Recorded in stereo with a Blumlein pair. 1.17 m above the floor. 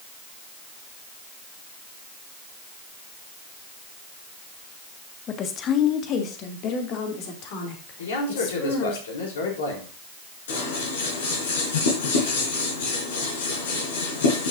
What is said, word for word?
With this tiny taste of bitter gum is a tonic. The answer to this question is very plain.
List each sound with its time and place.
5.3 s a woman speaking: 25° left, 1.6 m; by 9.0 s 45° left, 4 m
8.0 s a man speaking: 60° left, 4 m
10.5 s scissors: 60° left, 3 m